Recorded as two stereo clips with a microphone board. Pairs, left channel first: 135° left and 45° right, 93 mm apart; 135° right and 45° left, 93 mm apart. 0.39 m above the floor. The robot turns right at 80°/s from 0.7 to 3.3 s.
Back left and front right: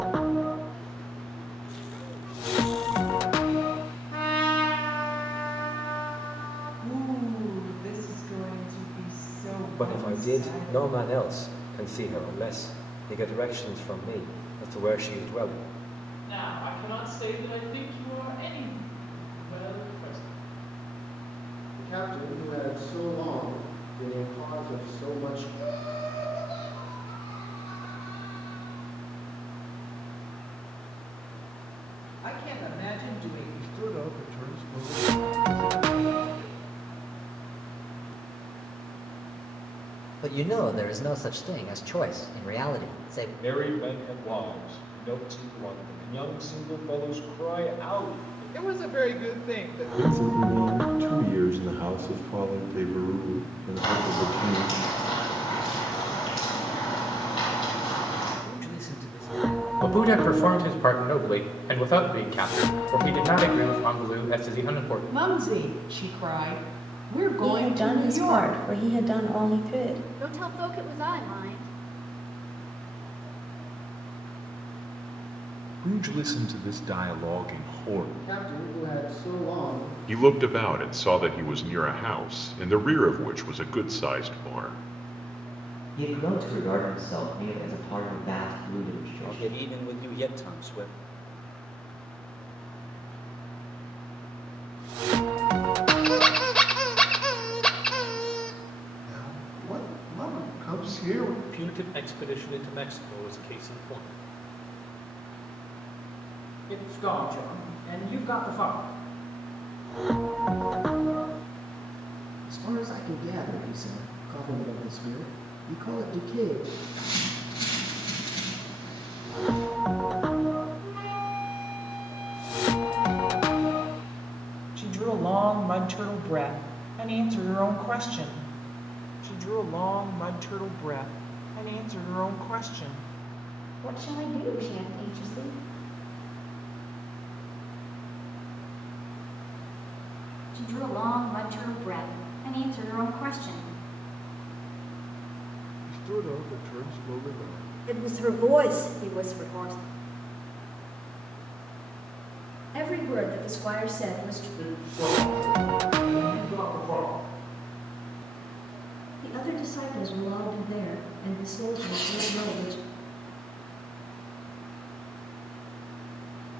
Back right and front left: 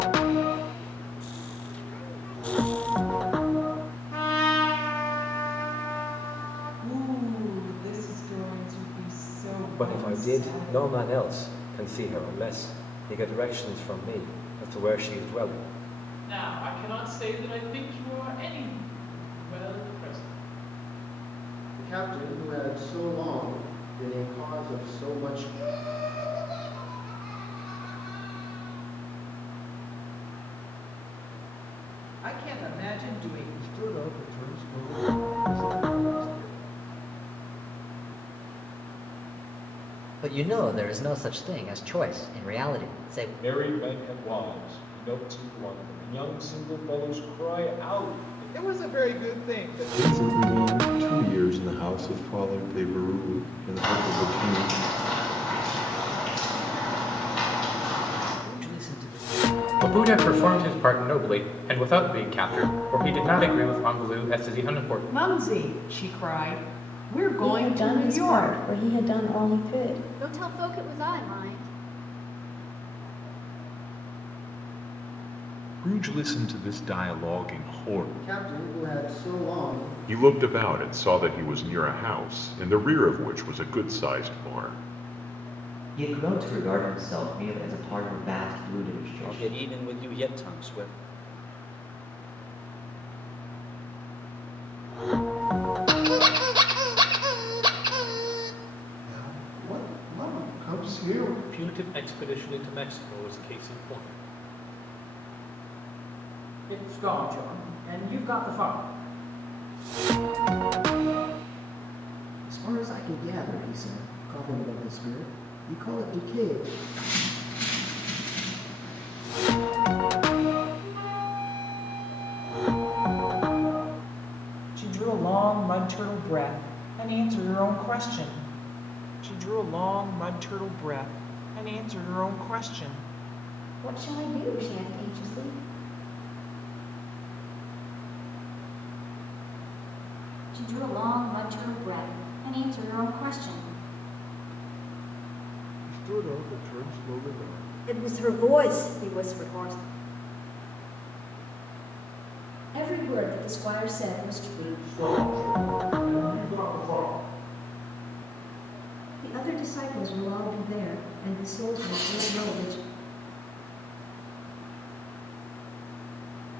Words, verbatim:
But if I did, no man else can see her unless he get directions from me as to where she is dwelling. Now, I cannot say that I think you are any well present. The captain, who had so long been a cause of so much I can't imagine doing Frodo returns to But you know there is no such thing as choice in reality. Say, married men have wives, no to one of them, and young single fellows cry out. It was a very good thing that Vincent remained two years in the house of Father de Beru in the hope of obtaining. Laputa performed his part nobly and without being captured, for he did not agree with Ongoloo as to the unimportant. Mumsy, she cried, we're going to New York. But he had done all he could. Don't tell folk it was I, mind. Scrooge listened to this dialogue in horror. Captain, who had so long... He looked about and saw that he was near a house, in the rear of which was a good-sized barn. He had grown to regard himself merely as a part of a vast broodage. Yet even with you yet, Tom Swift. What mama comes here? The punitive expedition into Mexico is a case in point. It's gone, John, and you've got the farm. As far as I can gather, he said, coughing above his spirit, you call it decay. She drew a long mud turtle breath and answered her own question. She drew a long mud turtle breath and answered her own question. What shall I do? She asked anxiously. She drew a long mud turtle breath and answered her own question. He stood up and turned slowly around. It was her voice, he whispered hoarsely. Every word that the squire said was true. The other disciples will all be there, and the soldiers will know which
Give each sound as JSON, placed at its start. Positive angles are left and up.
{"t": 4.1, "sound": "a trumpet", "azimuth_deg": 165, "distance_m": 2.5}
{"t": 6.8, "sound": "a woman speaking", "azimuth_deg": 60, "distance_m": 6.0}
{"t": 9.8, "sound": "a man speaking", "azimuth_deg": 175, "distance_m": 1.4}
{"t": 16.3, "sound": "a woman speaking", "azimuth_deg": 130, "distance_m": 7.5}
{"t": 21.8, "sound": "a man speaking", "azimuth_deg": 125, "distance_m": 5.5}
{"t": 25.6, "sound": "laughter", "azimuth_deg": 130, "distance_m": 7.5}
{"t": 32.2, "sound": "a woman speaking", "azimuth_deg": 120, "distance_m": 5.5}
{"t": 33.6, "sound": "a man speaking", "azimuth_deg": -120, "distance_m": 1.4}
{"t": 40.2, "sound": "a man speaking", "azimuth_deg": 120, "distance_m": 1.2}
{"t": 43.4, "sound": "a man speaking", "azimuth_deg": 175, "distance_m": 1.8}
{"t": 48.5, "sound": "a woman speaking", "azimuth_deg": -160, "distance_m": 1.2}
{"t": 50.0, "sound": "a man speaking", "azimuth_deg": -50, "distance_m": 1.5}
{"t": 53.8, "sound": "frying", "azimuth_deg": 145, "distance_m": 7.0}
{"t": 58.4, "sound": "a man speaking", "azimuth_deg": 110, "distance_m": 1.4}
{"t": 59.8, "sound": "a man speaking", "azimuth_deg": 150, "distance_m": 1.5}
{"t": 65.1, "sound": "a woman speaking", "azimuth_deg": -65, "distance_m": 2.0}
{"t": 67.4, "sound": "a woman speaking", "azimuth_deg": -135, "distance_m": 1.5}
{"t": 70.2, "sound": "a woman speaking", "azimuth_deg": 10, "distance_m": 1.1}
{"t": 75.8, "sound": "a man speaking", "azimuth_deg": -45, "distance_m": 1.0}
{"t": 78.2, "sound": "a man speaking", "azimuth_deg": 145, "distance_m": 6.0}
{"t": 80.1, "sound": "a man speaking", "azimuth_deg": 50, "distance_m": 0.9}
{"t": 86.0, "sound": "a man speaking", "azimuth_deg": 125, "distance_m": 2.5}
{"t": 89.2, "sound": "a man speaking", "azimuth_deg": 155, "distance_m": 0.9}
{"t": 95.9, "sound": "a squeak", "azimuth_deg": 55, "distance_m": 0.7}
{"t": 99.1, "sound": "a man speaking", "azimuth_deg": 45, "distance_m": 4.0}
{"t": 101.4, "sound": "a man speaking", "azimuth_deg": 175, "distance_m": 1.3}
{"t": 106.7, "sound": "a man speaking", "azimuth_deg": 100, "distance_m": 4.0}
{"t": 112.5, "sound": "a man speaking", "azimuth_deg": -5, "distance_m": 3.0}
{"t": 116.6, "sound": "a bird", "azimuth_deg": 150, "distance_m": 5.5}
{"t": 120.8, "sound": "a flute", "azimuth_deg": 40, "distance_m": 5.5}
{"t": 124.8, "sound": "a woman speaking", "azimuth_deg": -125, "distance_m": 1.7}
{"t": 129.2, "sound": "a woman speaking", "azimuth_deg": 130, "distance_m": 0.9}
{"t": 133.8, "sound": "a woman speaking", "azimuth_deg": 170, "distance_m": 2.0}
{"t": 140.5, "sound": "a woman speaking", "azimuth_deg": 70, "distance_m": 4.0}
{"t": 145.9, "sound": "a man speaking", "azimuth_deg": 25, "distance_m": 0.9}
{"t": 147.9, "sound": "a woman speaking", "azimuth_deg": -90, "distance_m": 1.4}
{"t": 152.7, "sound": "a woman speaking", "azimuth_deg": 55, "distance_m": 6.5}
{"t": 154.6, "sound": "a man speaking", "azimuth_deg": 65, "distance_m": 7.0}
{"t": 159.2, "sound": "a woman speaking", "azimuth_deg": 165, "distance_m": 4.0}
{"t": 161.8, "sound": "a sneeze", "azimuth_deg": 95, "distance_m": 4.0}